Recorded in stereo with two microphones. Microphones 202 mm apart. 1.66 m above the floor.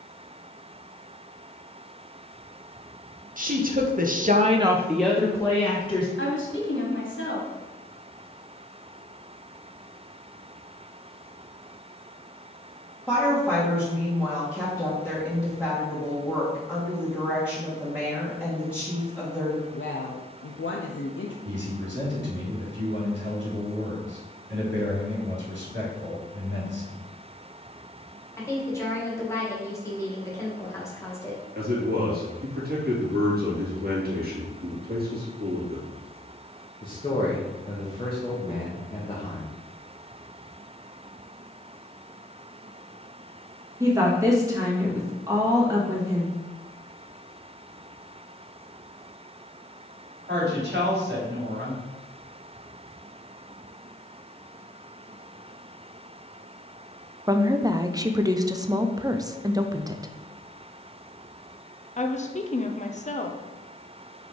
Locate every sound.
3.4 s a woman speaking: 45° right (ahead or behind), 1.3 m; by 6.1 s 25° left (ahead or behind), 1.5 m
6.2 s a woman speaking: 75° left (ahead or behind), 2 m
13.1 s a woman speaking: 5° right (ahead or behind), 1.5 m
19.7 s a woman speaking: 70° left (ahead or behind), 0.7 m
21.4 s a man speaking: 65° right (ahead or behind), 3 m
28.4 s a woman speaking: 15° left (ahead or behind), 2.0 m
31.6 s a man speaking: 50° right (ahead or behind), 2.5 m
36.8 s a man speaking: 25° left (ahead or behind), 1.2 m
43.8 s a woman speaking: 15° right (ahead or behind), 1.6 m
50.3 s a woman speaking: 60° right (ahead or behind), 3.5 m
57.3 s a woman speaking: 20° right (ahead or behind), 0.5 m
62.0 s a woman speaking: 35° left (ahead or behind), 0.7 m